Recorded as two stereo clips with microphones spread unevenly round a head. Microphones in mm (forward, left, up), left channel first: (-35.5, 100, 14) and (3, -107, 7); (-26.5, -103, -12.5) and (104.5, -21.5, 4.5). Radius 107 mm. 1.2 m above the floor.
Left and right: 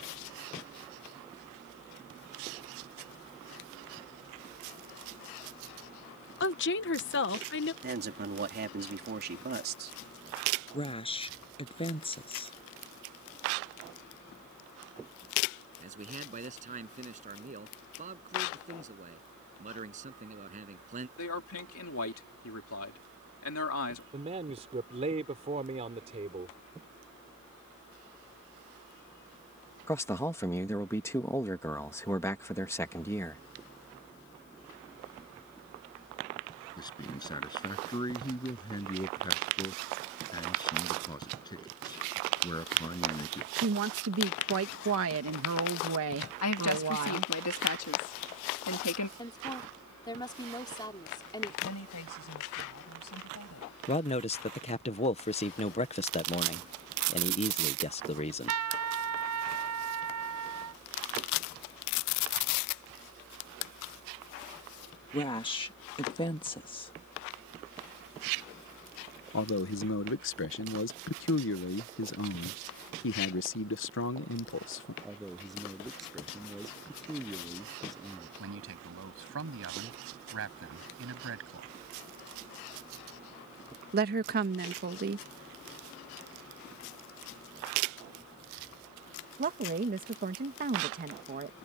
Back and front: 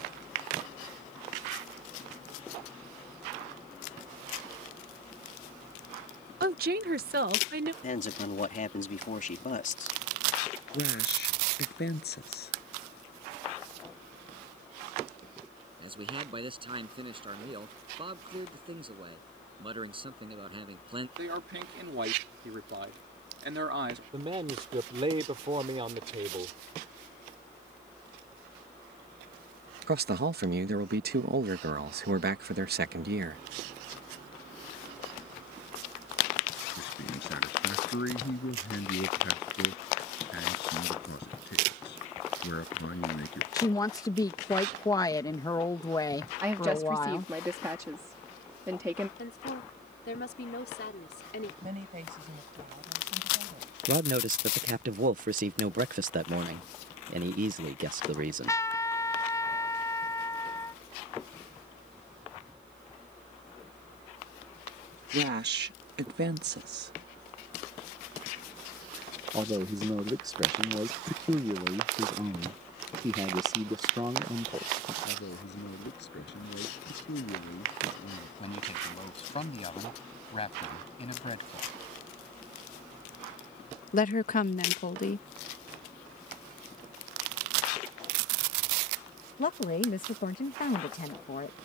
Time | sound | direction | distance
6.4 | a woman speaking | 70° left | ?
7.8 | a man speaking | 120° right | ?
10.7 | a woman speaking | 165° left | ?
15.8 | a man speaking | 20° right | ?
21.2 | a man speaking | 75° left | ?
24.1 | a man speaking | 20° right | ?
29.9 | a man speaking | 20° left | ?
36.8 | a man speaking | 170° left | ?
43.5 | a woman speaking | 85° right | ?
46.4 | a woman speaking | 110° left | ?
49.2 | a woman speaking | 170° left | ?
51.6 | a woman speaking | 90° left | ?
53.9 | a man speaking | 50° left | ?
58.1 | a trumpet | 80° right | ?
65.1 | a woman speaking | 35° left | ?
69.3 | a man speaking | 105° left | ?
75.0 | a man speaking | 170° right | ?
78.4 | a man speaking | 100° right | ?
83.9 | a woman speaking | 120° right | ?
89.4 | a woman speaking | 125° right | ?